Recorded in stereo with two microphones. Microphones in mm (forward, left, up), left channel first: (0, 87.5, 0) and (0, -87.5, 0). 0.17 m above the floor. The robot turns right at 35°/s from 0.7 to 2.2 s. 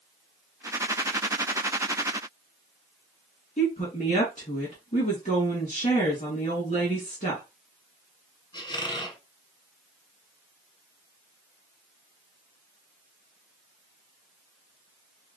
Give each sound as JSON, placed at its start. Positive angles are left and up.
{"t": 3.6, "sound": "a woman speaking", "side_deg": 45, "distance_m": 1.6}
{"t": 8.5, "sound": "a squeak", "side_deg": 25, "distance_m": 0.6}